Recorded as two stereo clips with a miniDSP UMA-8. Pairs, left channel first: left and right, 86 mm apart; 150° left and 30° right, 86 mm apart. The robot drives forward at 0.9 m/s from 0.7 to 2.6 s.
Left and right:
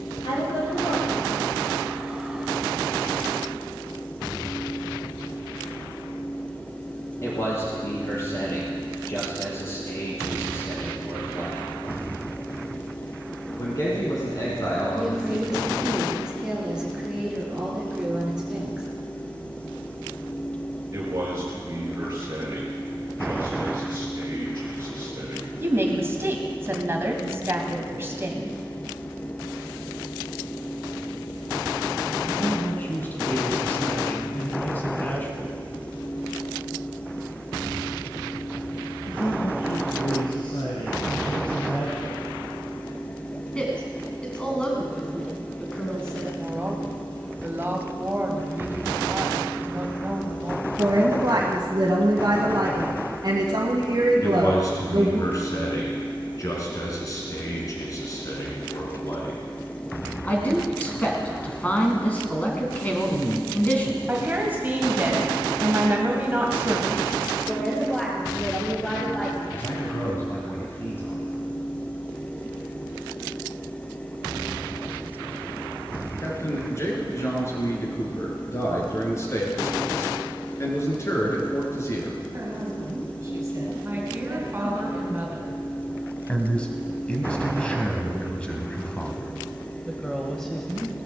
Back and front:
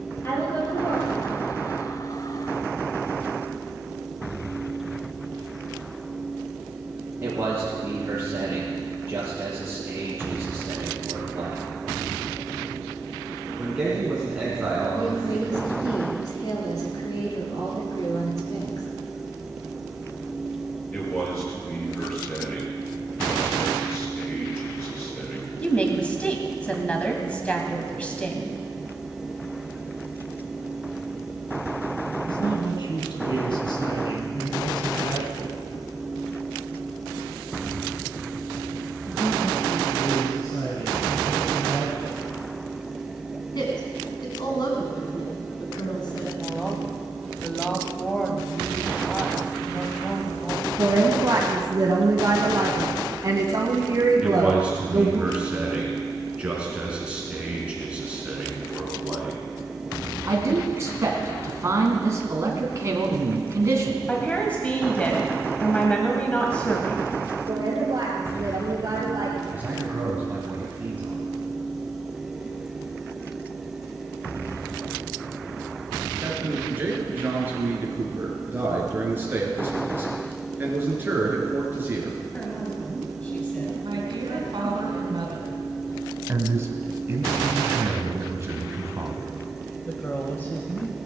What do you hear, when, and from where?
0.2 s a woman speaking: 90° left, 5 m; by 1.6 s 100° left, 5 m
7.2 s a man speaking: 35° left, 5 m
13.6 s a man speaking: 50° left, 3 m
14.9 s a woman speaking: 170° right, 4.5 m
20.9 s a man speaking: 150° right, 5 m
25.6 s a woman speaking: 140° right, 2 m
32.2 s a man speaking: 155° left, 3 m
39.1 s a man speaking: 105° left, 2.5 m
43.5 s a woman speaking: 165° left, 2.5 m
46.4 s a woman speaking: 135° right, 1.8 m
50.8 s a woman speaking: 65° right, 1.8 m
54.2 s a man speaking: 45° left, 3.5 m
60.2 s a man speaking: 20° left, 2.5 m
64.1 s a woman speaking: 145° right, 1.7 m
67.5 s a woman speaking: 5° left, 5 m
69.5 s a man speaking: 35° left, 2 m
76.2 s a man speaking: 35° left, 4 m
82.3 s a woman speaking: 140° right, 6 m
83.8 s a woman speaking: 25° right, 3.5 m
86.3 s a man speaking: 20° left, 2.0 m
89.9 s a woman speaking: 170° left, 1.3 m